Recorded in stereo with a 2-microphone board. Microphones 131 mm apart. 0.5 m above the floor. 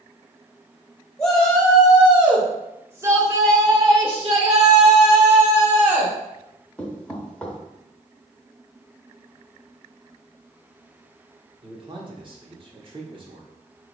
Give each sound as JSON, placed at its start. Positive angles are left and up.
{"t": 1.2, "sound": "a shout", "side_deg": 5, "distance_m": 2.0}
{"t": 6.8, "sound": "knocking", "side_deg": 10, "distance_m": 0.9}
{"t": 11.6, "sound": "a man speaking", "side_deg": -40, "distance_m": 0.9}